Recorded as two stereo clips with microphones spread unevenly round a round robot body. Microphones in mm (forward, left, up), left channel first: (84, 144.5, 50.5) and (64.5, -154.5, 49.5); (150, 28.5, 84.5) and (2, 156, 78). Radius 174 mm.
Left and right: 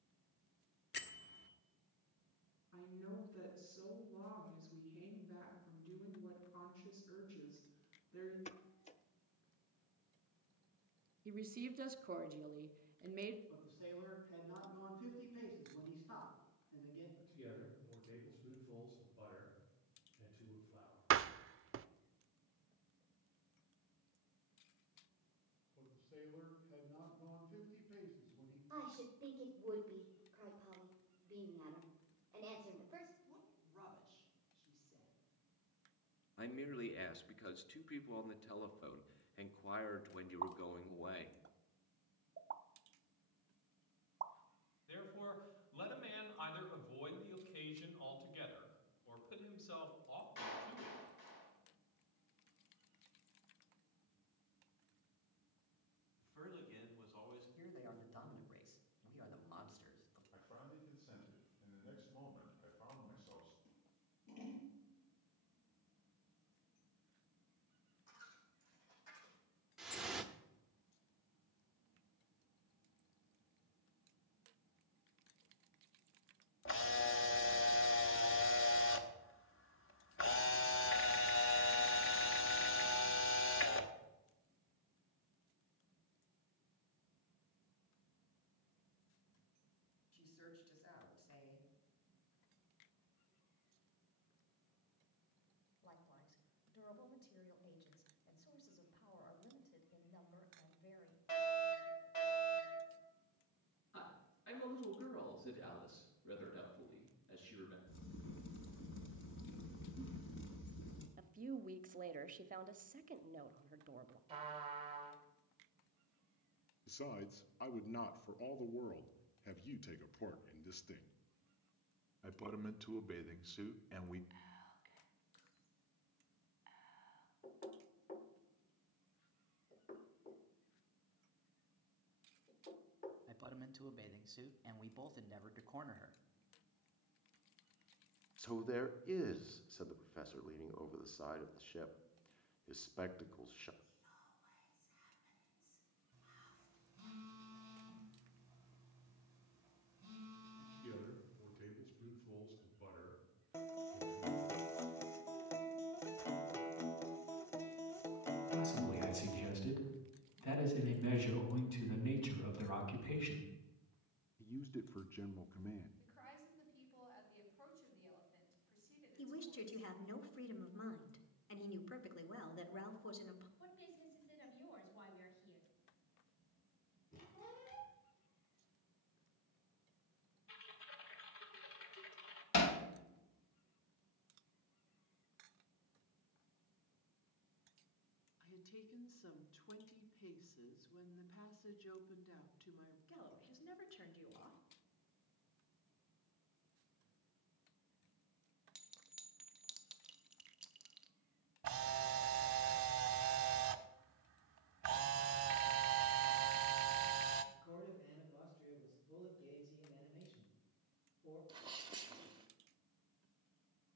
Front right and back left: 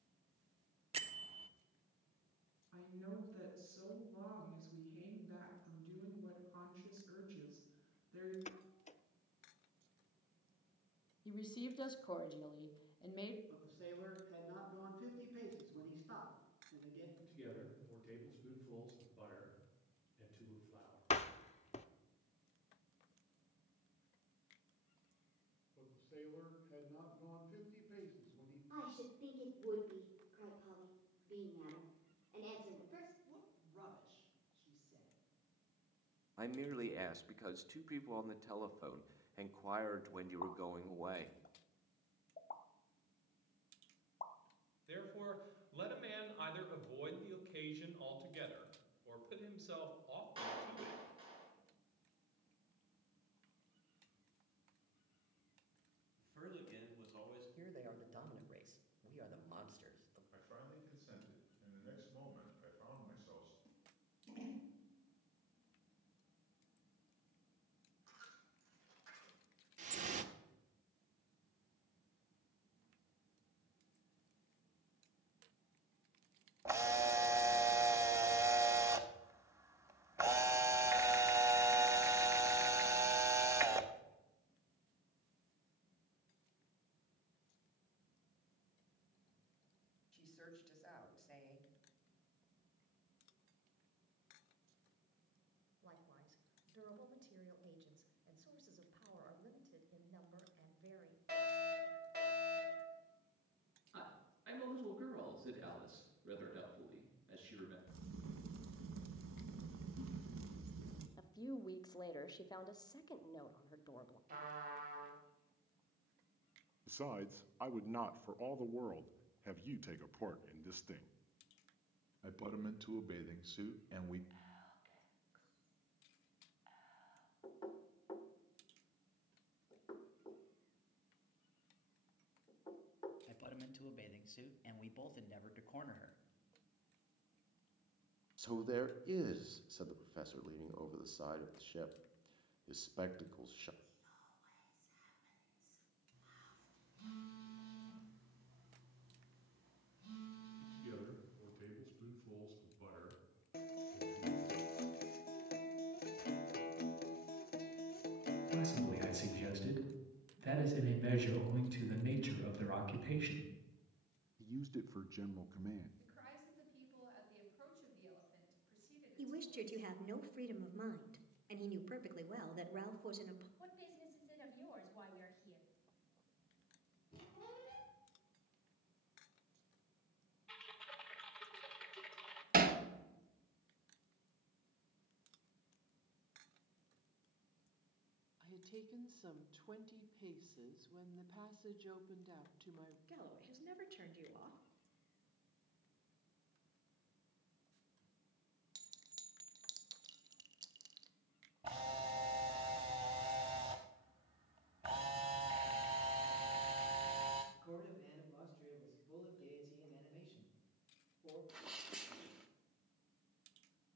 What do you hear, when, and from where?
0.9 s a bell: 110° left, 1.2 m
2.7 s a woman speaking: 140° left, 7.5 m
8.4 s a pop: 15° left, 0.8 m
11.2 s a woman speaking: 85° right, 1.2 m
13.5 s a man speaking: 115° left, 7.5 m
17.2 s a man speaking: 50° left, 7.5 m
21.1 s a door slam: 80° right, 0.5 m
25.8 s a man speaking: 40° left, 8 m
28.7 s a woman speaking: 175° right, 2.5 m
33.2 s a woman speaking: 175° left, 6.5 m
36.4 s a man speaking: 80° left, 1.2 m
40.4 s a pop: 60° right, 0.8 m
44.9 s a man speaking: 125° left, 3 m
50.4 s a clap: 75° left, 5.5 m
56.2 s a man speaking: 100° left, 5.5 m
57.6 s a man speaking: 90° left, 2.5 m
60.3 s a man speaking: 160° left, 3 m
63.6 s scissors: 65° left, 8.5 m
68.1 s a dropped coin: 155° left, 6 m
69.8 s dripping: straight behind, 0.8 m
76.7 s a camera shutter: 70° left, 1.6 m
90.1 s a woman speaking: 45° left, 4.5 m
95.8 s a woman speaking: 145° left, 2.5 m
101.3 s a fire alarm: 105° left, 7.5 m
103.9 s a man speaking: 140° left, 8 m
107.9 s a crack: 145° left, 1.3 m
111.2 s a woman speaking: 90° right, 0.9 m
114.3 s a trumpet: 170° right, 1.5 m
116.9 s a man speaking: 70° left, 0.9 m
122.2 s a man speaking: 175° left, 0.7 m
124.3 s whispering: 155° right, 2.5 m
127.4 s knocking: 25° left, 1.7 m
133.3 s a man speaking: 25° right, 1.1 m
138.4 s a man speaking: 170° left, 0.8 m
143.8 s whispering: 130° left, 6.5 m
146.1 s a phone buzzing: 175° right, 3.5 m
150.6 s a man speaking: 150° left, 6 m
153.5 s a guitar: 5° left, 0.8 m
158.5 s a man speaking: 115° left, 4.5 m
164.4 s a man speaking: 150° left, 0.7 m
166.0 s a woman speaking: 170° left, 4 m
169.2 s a woman speaking: 120° left, 1.9 m
173.6 s a woman speaking: 35° left, 4.5 m
177.1 s a squeak: 25° left, 9 m
180.5 s typing on a keyboard: 45° left, 1.8 m
182.5 s hammering: 105° left, 1.6 m
188.4 s a woman speaking: 85° left, 1.5 m
193.1 s a woman speaking: 125° left, 1.9 m
198.8 s a clink: straight behind, 0.6 m
201.6 s a camera shutter: 150° right, 0.6 m
207.5 s a man speaking: 50° left, 7.5 m
211.5 s a sneeze: 145° right, 1.1 m